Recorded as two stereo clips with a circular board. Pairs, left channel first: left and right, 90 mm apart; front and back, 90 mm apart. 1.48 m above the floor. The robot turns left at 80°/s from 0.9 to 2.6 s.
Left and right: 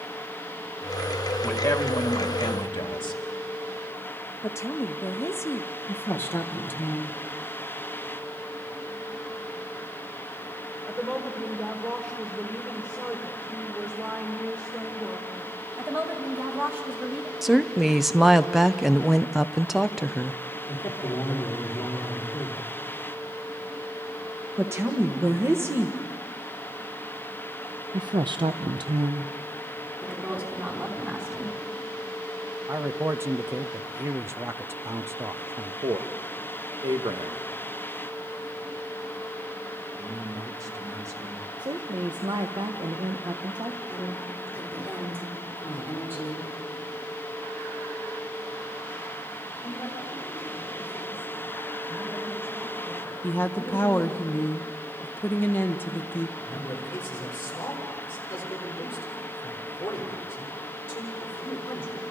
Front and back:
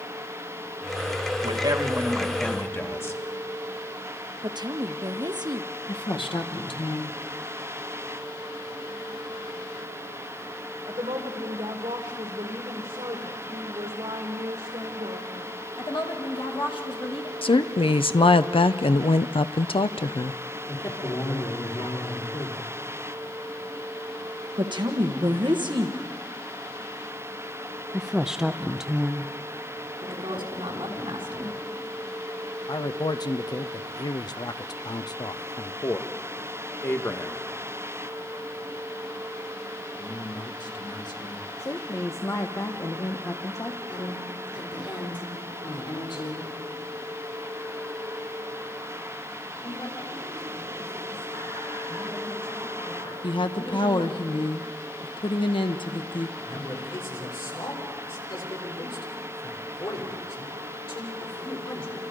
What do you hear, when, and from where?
1.4 s a woman speaking: 155° left, 2 m; by 3.2 s 60° left, 2 m
4.4 s a woman speaking: 150° left, 0.8 m
5.9 s a woman speaking: 25° left, 1.8 m
10.9 s a woman speaking: 165° right, 2.5 m
15.8 s a woman speaking: 25° right, 2 m
17.4 s a woman speaking: 5° right, 0.6 m
20.7 s a man speaking: 35° left, 3.5 m
24.6 s a woman speaking: 150° right, 1.4 m
27.9 s a woman speaking: 95° right, 0.7 m
30.0 s a woman speaking: 160° right, 5 m
32.7 s a man speaking: 30° right, 0.7 m
35.8 s a man speaking: 60° right, 1.4 m
39.9 s a man speaking: 35° right, 2 m
41.6 s a woman speaking: 55° right, 1.4 m
43.9 s a woman speaking: 25° right, 5.5 m
49.6 s a woman speaking: 25° left, 8.5 m
53.2 s a woman speaking: 25° left, 1.2 m
56.4 s a man speaking: 25° left, 7 m